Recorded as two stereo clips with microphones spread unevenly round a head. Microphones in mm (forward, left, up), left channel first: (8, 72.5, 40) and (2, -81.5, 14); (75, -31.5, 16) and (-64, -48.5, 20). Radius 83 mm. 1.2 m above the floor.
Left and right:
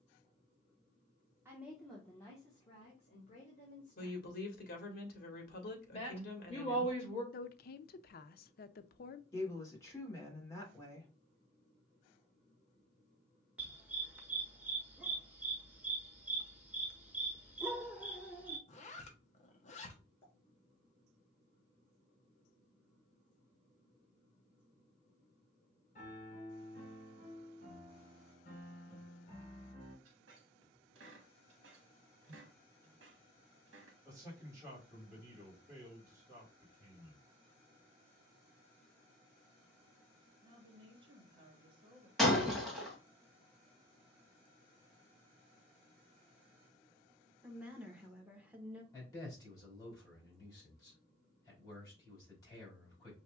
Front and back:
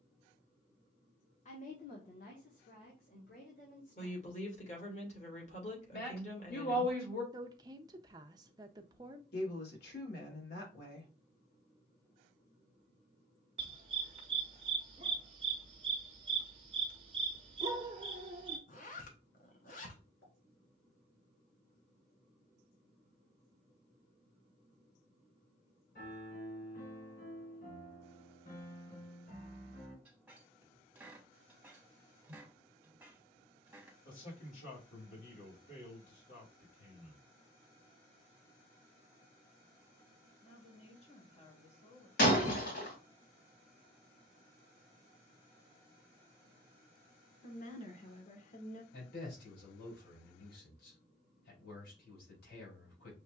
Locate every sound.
1.4 s a woman speaking: 25° right, 1.2 m; by 4.4 s 50° left, 3 m
4.0 s a woman speaking: 55° left, 1.7 m
5.9 s a woman speaking: 30° left, 2.5 m
7.3 s a woman speaking: 120° left, 0.5 m
9.3 s a woman speaking: 15° left, 2.5 m
13.6 s a dog barking: 175° left, 0.9 m
18.7 s a zipper: 40° left, 1.0 m
20.2 s a pop: 25° left, 2.5 m
25.9 s a piano: 50° left, 3 m
30.1 s a squeak: 95° right, 1.1 m
34.0 s a man speaking: 15° right, 2 m
40.4 s a woman speaking: 35° right, 1.9 m
42.2 s breaking glass: 5° left, 2 m
47.4 s a woman speaking: 15° right, 1.3 m
48.9 s a man speaking: 20° left, 3.5 m